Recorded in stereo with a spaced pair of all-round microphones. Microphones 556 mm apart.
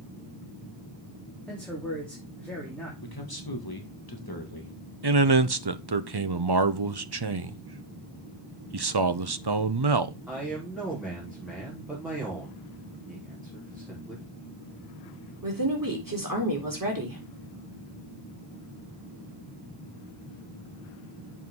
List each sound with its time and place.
1.5 s a man speaking: centre (ahead or behind), 3 m
3.0 s a man speaking: 40° left (ahead or behind), 2 m
5.0 s a man speaking: 45° right (ahead or behind), 0.8 m
10.3 s a man speaking: centre (ahead or behind), 5 m
15.4 s a woman speaking: 35° right (ahead or behind), 4 m